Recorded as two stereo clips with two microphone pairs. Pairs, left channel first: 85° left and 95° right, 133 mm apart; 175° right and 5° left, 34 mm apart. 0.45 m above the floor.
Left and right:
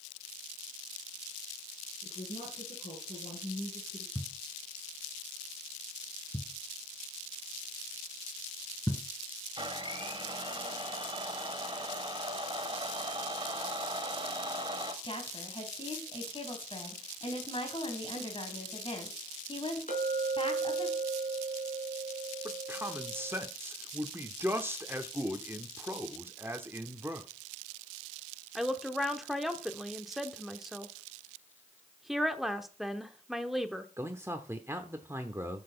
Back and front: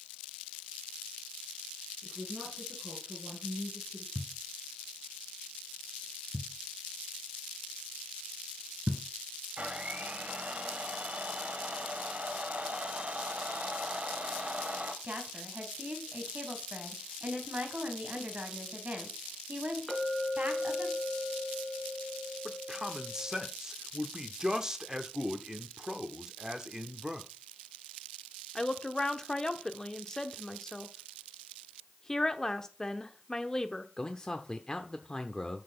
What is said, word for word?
It was not difficult for one who knew the city. Jasper had seized a table spread, and as Michael and the undergardeners advanced, he went back of the... But common sense would be just as good in prose as in verse. I looked around triumphantly and said to myself, here at last, then, my labor. Going softly out of the pine grove,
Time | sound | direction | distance
2.0 | a woman speaking | 60° left | 5 m
4.2 | a thud | 30° left | 1.2 m
9.6 | a blender | 45° right | 1.3 m
15.0 | a woman speaking | 45° left | 3 m
19.9 | a clink | 90° left | 3.5 m
22.4 | a man speaking | 55° right | 0.9 m
28.6 | a woman speaking | 175° right | 0.9 m
34.0 | a man speaking | 140° right | 0.9 m